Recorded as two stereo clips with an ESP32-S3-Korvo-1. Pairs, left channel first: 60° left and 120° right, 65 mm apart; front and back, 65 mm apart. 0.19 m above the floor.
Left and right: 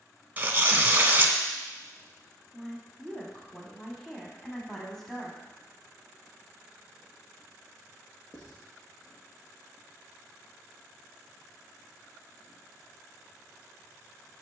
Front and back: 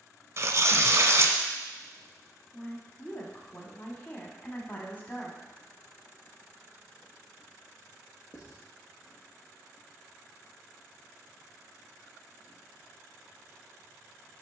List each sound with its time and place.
0.4 s tearing paper: 170° right, 0.8 m
2.5 s a woman speaking: 15° right, 1.2 m
8.3 s writing: 30° left, 2.5 m